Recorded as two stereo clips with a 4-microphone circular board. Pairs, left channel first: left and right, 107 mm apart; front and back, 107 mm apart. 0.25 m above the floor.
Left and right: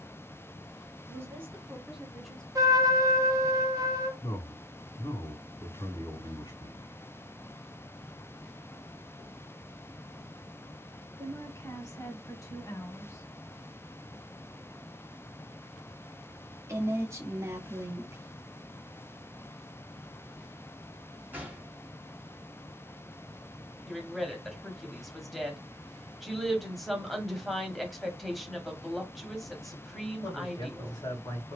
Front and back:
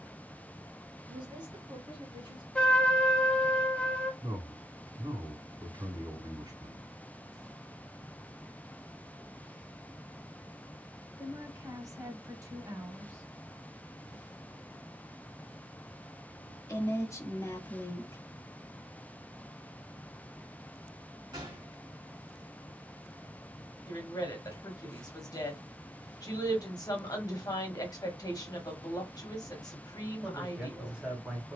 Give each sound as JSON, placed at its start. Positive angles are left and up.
{"t": 1.1, "sound": "a woman speaking", "azimuth_deg": -150, "distance_m": 2.0}
{"t": 2.5, "sound": "a trumpet", "azimuth_deg": -70, "distance_m": 0.7}
{"t": 4.2, "sound": "a man speaking", "azimuth_deg": 140, "distance_m": 2.0}
{"t": 11.2, "sound": "a woman speaking", "azimuth_deg": 135, "distance_m": 1.2}
{"t": 16.7, "sound": "a woman speaking", "azimuth_deg": -45, "distance_m": 1.3}
{"t": 21.3, "sound": "a gunshot", "azimuth_deg": -155, "distance_m": 1.8}
{"t": 23.9, "sound": "a woman speaking", "azimuth_deg": 0, "distance_m": 1.2}
{"t": 30.2, "sound": "a man speaking", "azimuth_deg": 105, "distance_m": 2.0}